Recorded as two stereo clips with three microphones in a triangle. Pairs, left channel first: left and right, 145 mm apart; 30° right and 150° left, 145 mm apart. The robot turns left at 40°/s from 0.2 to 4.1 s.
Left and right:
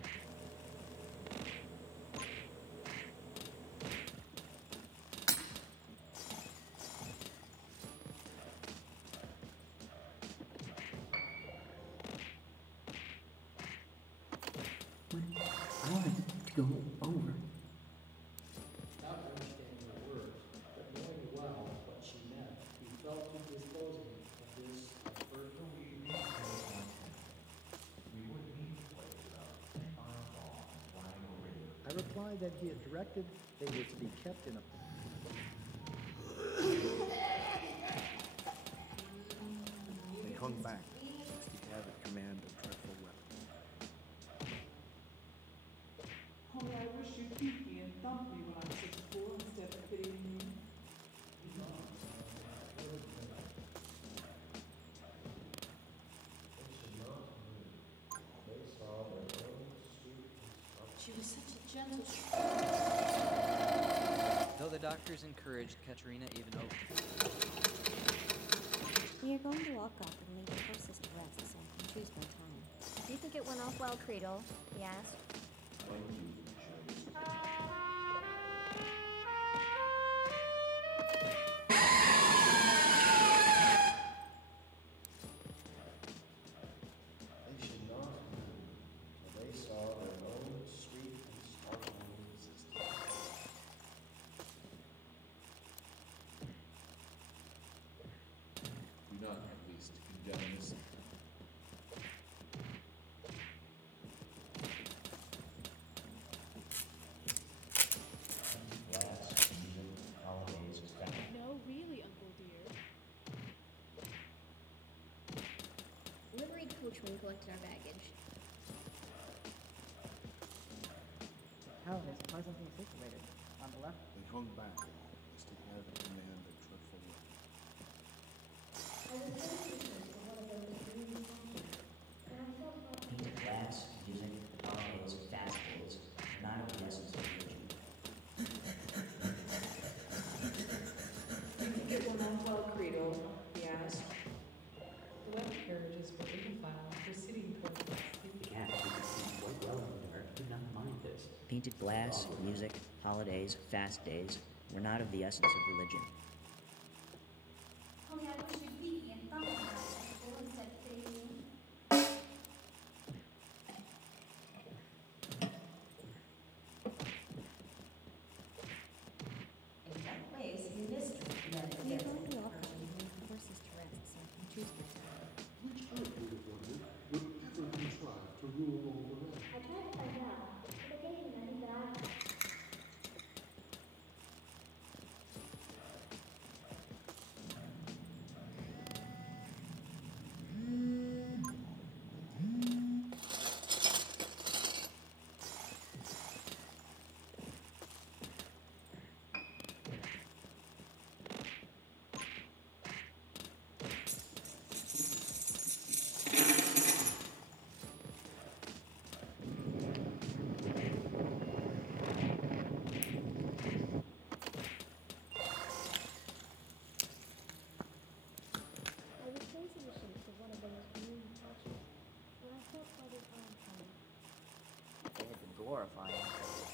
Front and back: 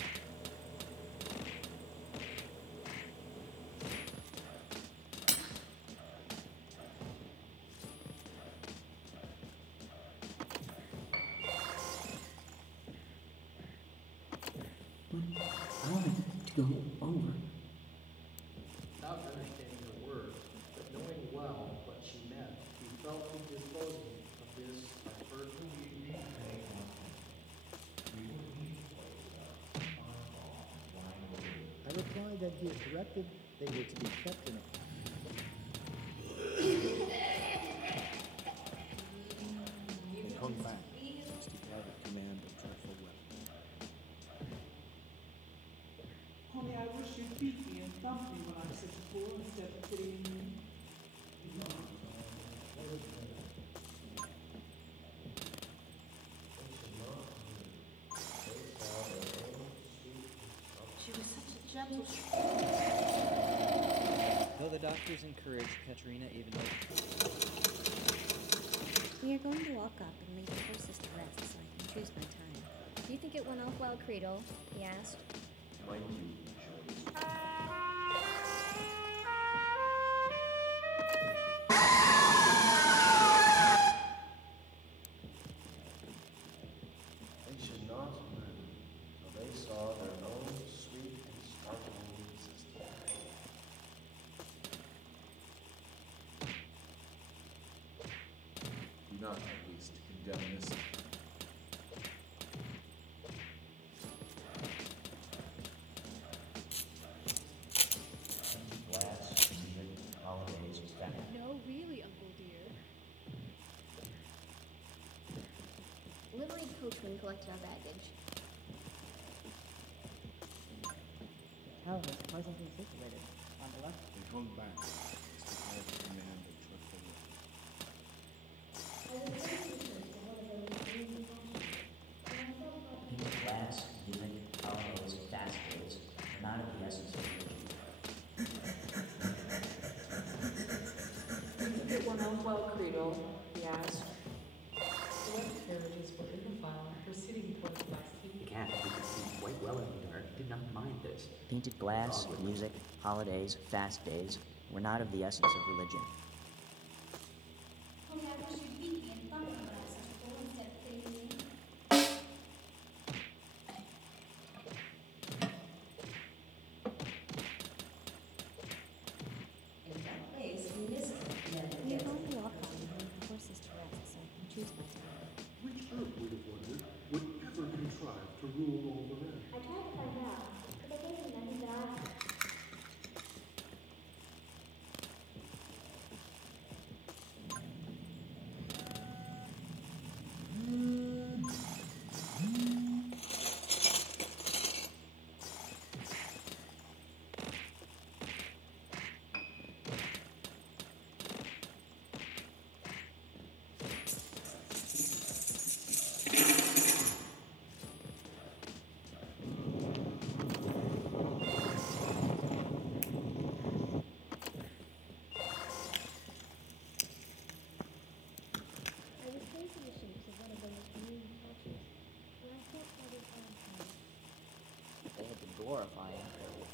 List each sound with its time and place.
5.3 s breaking glass: 150° left, 2.5 m
11.1 s a piano: 150° right, 4 m
15.1 s a man speaking: 15° left, 2.5 m
19.0 s a man speaking: 130° right, 6 m
25.6 s a man speaking: 160° left, 7.5 m
31.8 s a man speaking: 175° left, 1.3 m
34.7 s a cough: 155° left, 6 m
40.2 s a man speaking: 15° left, 1.0 m
46.5 s a woman speaking: 125° left, 3.5 m
51.4 s a man speaking: 65° right, 7.5 m
56.6 s a man speaking: 145° right, 6.5 m
61.0 s a woman speaking: 70° left, 5 m
62.3 s a drill: straight behind, 2 m
64.6 s a man speaking: straight behind, 0.6 m
66.9 s ticking: 10° left, 1.8 m
69.2 s a woman speaking: 140° left, 0.9 m
73.1 s a woman speaking: 170° left, 0.9 m
75.8 s a man speaking: 110° right, 7.5 m
77.1 s a trumpet: 140° right, 2 m
81.7 s a scream: 95° right, 2.5 m
87.5 s a man speaking: 90° left, 7 m
93.1 s a bicycle bell: 170° right, 8 m
99.1 s a man speaking: 85° left, 3.5 m
106.7 s a camera shutter: 15° left, 1.1 m
108.5 s a man speaking: 115° left, 7.5 m
111.2 s a woman speaking: 125° left, 1.1 m
116.3 s a woman speaking: 90° left, 2 m
121.7 s a man speaking: 160° right, 1.6 m
124.2 s a man speaking: 135° left, 2 m
129.1 s a woman speaking: 155° right, 7.5 m
133.1 s a man speaking: 90° right, 10 m
138.4 s breathing: 140° right, 4 m
141.6 s a woman speaking: 95° left, 7 m
145.2 s a woman speaking: 80° right, 8.5 m
148.4 s a man speaking: 115° right, 4.5 m
151.5 s a man speaking: 90° left, 0.9 m
155.4 s a piano: 100° left, 1.2 m
158.1 s a woman speaking: 160° right, 9.5 m
161.9 s a snare drum: 60° left, 1.1 m
163.7 s a clink: 65° left, 1.7 m
169.8 s a woman speaking: 175° left, 9.5 m
171.8 s a woman speaking: 105° left, 2 m
175.6 s a man speaking: 135° right, 4 m
179.5 s a woman speaking: 80° right, 6.5 m
182.0 s a rattle: 55° left, 2.5 m
187.4 s a phone buzzing: 100° left, 1.3 m
193.1 s dishes clattering: 45° right, 0.8 m
199.3 s a piano: 25° left, 1.4 m
204.1 s a dropped coin: 60° right, 4.5 m
209.4 s snoring: 75° right, 0.7 m
213.0 s a finger snap: 30° left, 0.7 m
215.9 s tearing paper: 50° right, 1.0 m
219.2 s a woman speaking: 35° right, 1.4 m
225.2 s a man speaking: 160° right, 1.3 m